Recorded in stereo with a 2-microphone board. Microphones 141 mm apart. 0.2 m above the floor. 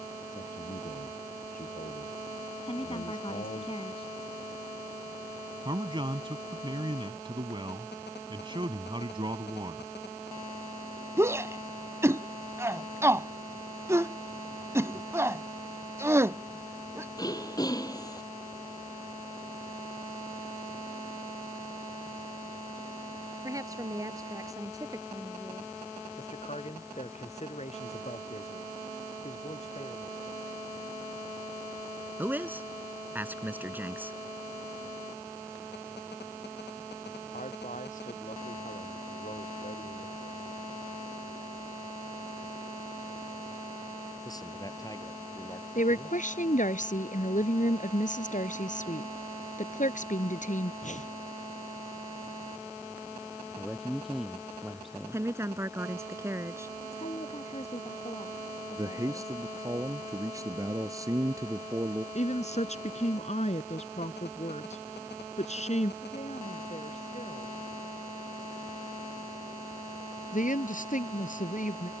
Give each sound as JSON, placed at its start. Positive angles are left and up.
{"t": 0.3, "sound": "a man speaking", "side_deg": 75}
{"t": 2.7, "sound": "a woman speaking", "side_deg": 40}
{"t": 5.7, "sound": "a man speaking", "side_deg": -35}
{"t": 11.2, "sound": "a shout", "side_deg": -20}
{"t": 17.2, "sound": "throat clearing", "side_deg": 25}
{"t": 23.4, "sound": "a woman speaking", "side_deg": -25}
{"t": 26.2, "sound": "a man speaking", "side_deg": 50}
{"t": 32.2, "sound": "a man speaking", "side_deg": -15}
{"t": 37.3, "sound": "a man speaking", "side_deg": 65}
{"t": 44.2, "sound": "a man speaking", "side_deg": 25}
{"t": 45.8, "sound": "a woman speaking", "side_deg": 65}
{"t": 50.8, "sound": "a whoosh", "side_deg": 60}
{"t": 53.6, "sound": "a man speaking", "side_deg": 0}
{"t": 55.1, "sound": "a woman speaking", "side_deg": -20}
{"t": 56.8, "sound": "a woman speaking", "side_deg": 50}
{"t": 58.8, "sound": "a man speaking", "side_deg": -25}
{"t": 62.1, "sound": "a woman speaking", "side_deg": 55}
{"t": 66.0, "sound": "a woman speaking", "side_deg": 55}
{"t": 70.3, "sound": "a man speaking", "side_deg": 70}